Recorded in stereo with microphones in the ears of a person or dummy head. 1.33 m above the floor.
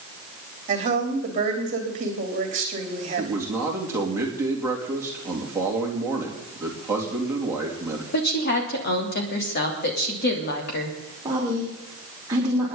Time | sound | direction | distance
0.7 | a woman speaking | 40° right (ahead or behind) | 3.5 m
3.2 | a man speaking | 15° right (ahead or behind) | 3 m
8.1 | a woman speaking | 50° left (ahead or behind) | 3 m
11.2 | a woman speaking | 20° right (ahead or behind) | 3.5 m